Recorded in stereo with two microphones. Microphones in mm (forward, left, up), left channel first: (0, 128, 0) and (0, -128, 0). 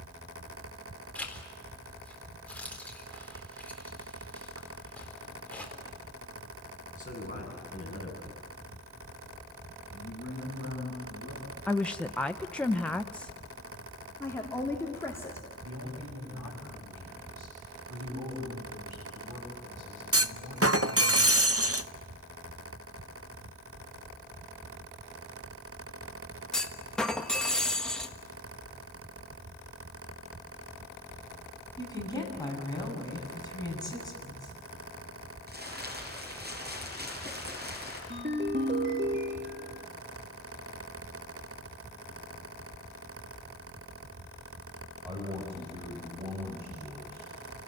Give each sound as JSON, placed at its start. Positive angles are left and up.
{"t": 1.1, "sound": "a zipper", "side_deg": 5, "distance_m": 4.0}
{"t": 7.0, "sound": "a man speaking", "side_deg": 30, "distance_m": 8.0}
{"t": 9.9, "sound": "a man speaking", "side_deg": 40, "distance_m": 8.0}
{"t": 11.7, "sound": "a woman speaking", "side_deg": 5, "distance_m": 0.6}
{"t": 14.2, "sound": "a woman speaking", "side_deg": 10, "distance_m": 2.5}
{"t": 15.7, "sound": "a man speaking", "side_deg": -65, "distance_m": 6.5}
{"t": 20.1, "sound": "a clunk", "side_deg": -60, "distance_m": 0.6}
{"t": 26.5, "sound": "a clunk", "side_deg": 5, "distance_m": 1.4}
{"t": 31.8, "sound": "a woman speaking", "side_deg": 15, "distance_m": 7.5}
{"t": 35.5, "sound": "crumpling", "side_deg": -35, "distance_m": 9.0}
{"t": 38.1, "sound": "a ringtone", "side_deg": -40, "distance_m": 1.5}
{"t": 45.0, "sound": "a man speaking", "side_deg": -20, "distance_m": 7.0}